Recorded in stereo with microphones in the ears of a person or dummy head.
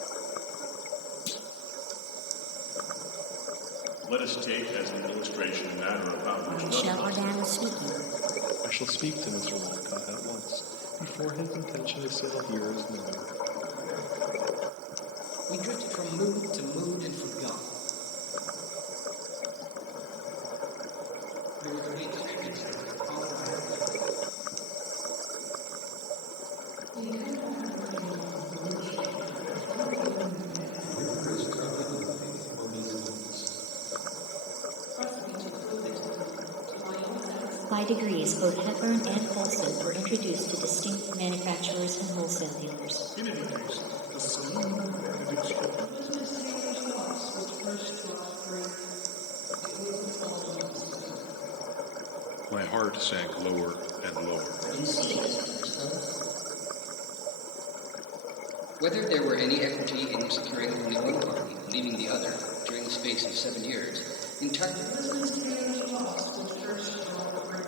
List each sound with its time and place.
1.3 s a clunk: 60° left (ahead or behind), 0.7 m
4.1 s a man speaking: 70° left (ahead or behind), 2.5 m
6.5 s a woman speaking: 60° right (ahead or behind), 1.2 m
8.6 s a man speaking: 45° left (ahead or behind), 1.1 m
15.5 s a man speaking: 65° left (ahead or behind), 1.9 m
21.6 s a man speaking: 70° left (ahead or behind), 7 m
26.9 s a woman speaking: 35° right (ahead or behind), 9.5 m
30.8 s a man speaking: 85° left, 5.5 m
35.0 s a woman speaking: 75° left (ahead or behind), 3.5 m
37.7 s a woman speaking: 35° right (ahead or behind), 1.6 m
43.2 s a man speaking: 70° left (ahead or behind), 2.5 m
45.8 s a woman speaking: 60° left (ahead or behind), 8.5 m
49.6 s a woman speaking: 80° right, 7.5 m
52.5 s a man speaking: 60° left (ahead or behind), 0.8 m
54.6 s a man speaking: 60° left (ahead or behind), 6.5 m
58.8 s a man speaking: 50° left (ahead or behind), 2 m
64.8 s a woman speaking: 75° right (ahead or behind), 7 m